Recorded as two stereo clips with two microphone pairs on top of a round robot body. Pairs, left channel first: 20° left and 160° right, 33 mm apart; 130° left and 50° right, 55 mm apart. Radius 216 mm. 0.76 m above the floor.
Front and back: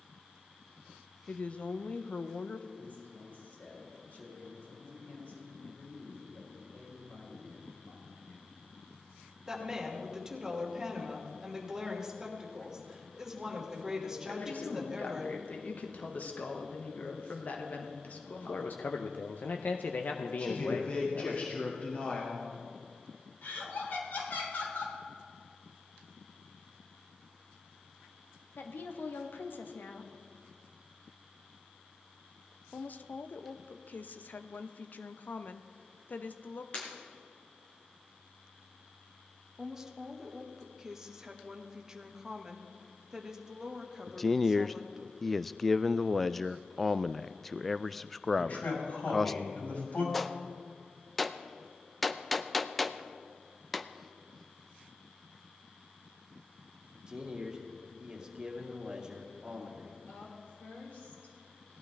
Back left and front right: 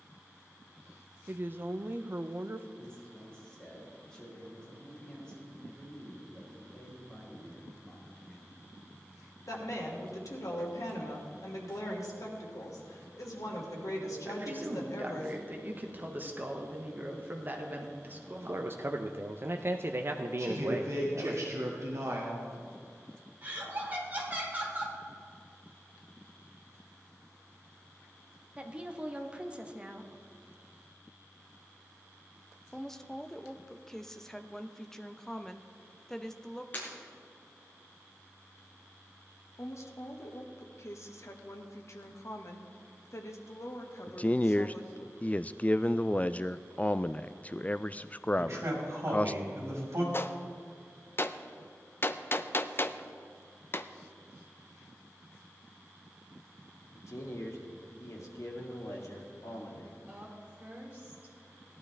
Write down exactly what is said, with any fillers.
It is only her wonderful This once said children to whom Emerson believed that everybody would be fine. That man with the two dollar Panama and the glaring spectacles is one of the greatest judges that ever... That you could tell the skull of the Negro from that event at the school. The floor was covered with things, and I fancy they happened to be in his way. A vague gesture of denial. That beautiful young princess now. Almost all the old bookcases had one feature in common. That is the look... Almost all the old bookcases had one feature in common. That is the lower cover. For ten years, he has given the Ledger Almanac to every subscriber. Cost... and the foot... ten years, he has given the Ledger Almanac. Up first.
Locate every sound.
1.3 s a woman speaking: 10° right, 0.9 m
2.8 s a man speaking: 55° left, 4.5 m
9.5 s a woman speaking: 125° left, 2.5 m
14.3 s a man speaking: straight ahead, 1.6 m
18.4 s a man speaking: 5° right, 0.7 m
20.4 s a man speaking: 25° right, 2 m
23.4 s laughter: 10° left, 3.5 m
28.6 s a woman speaking: 20° left, 1.2 m
32.7 s a woman speaking: 50° left, 0.9 m
36.7 s breaking glass: 70° left, 3.5 m
39.6 s a woman speaking: 130° left, 1.6 m
44.1 s a man speaking: 110° left, 0.5 m
48.4 s a man speaking: 15° right, 5 m
50.1 s a gunshot: 110° left, 0.8 m
57.0 s a man speaking: 135° left, 2.5 m
60.1 s a woman speaking: 10° left, 4 m